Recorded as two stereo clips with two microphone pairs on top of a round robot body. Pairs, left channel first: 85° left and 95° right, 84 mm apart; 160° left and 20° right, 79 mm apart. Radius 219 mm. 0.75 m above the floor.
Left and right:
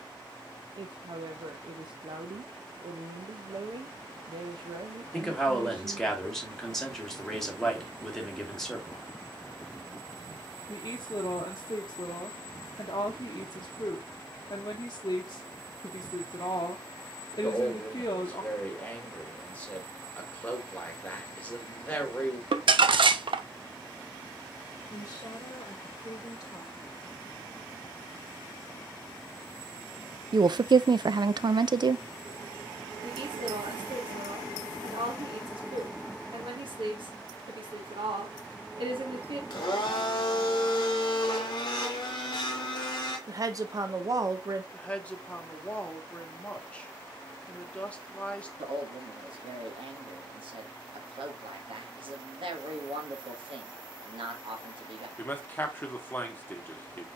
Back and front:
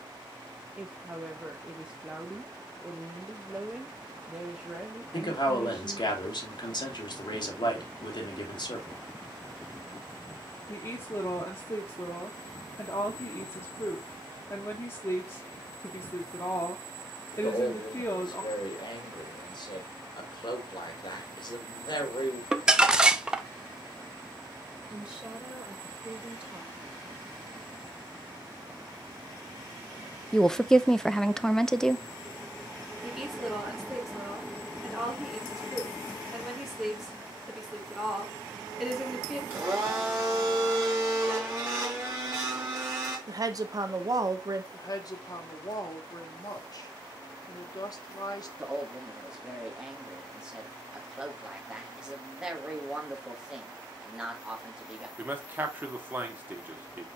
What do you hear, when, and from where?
0.8 s a woman speaking: 90° right, 0.9 m
5.1 s a man speaking: 165° left, 2 m
10.7 s a woman speaking: 115° left, 1.0 m
17.4 s a man speaking: 155° left, 2 m
22.5 s crumpling: 95° right, 0.7 m
24.9 s a woman speaking: 50° left, 1.3 m
30.3 s a woman speaking: 115° right, 0.6 m
33.0 s a woman speaking: 105° right, 2 m
39.5 s a blender: 45° left, 0.8 m
43.3 s a woman speaking: 50° right, 0.8 m
44.7 s a woman speaking: 150° left, 1.4 m
48.6 s a man speaking: 100° right, 1.5 m
55.2 s a man speaking: 35° left, 1.3 m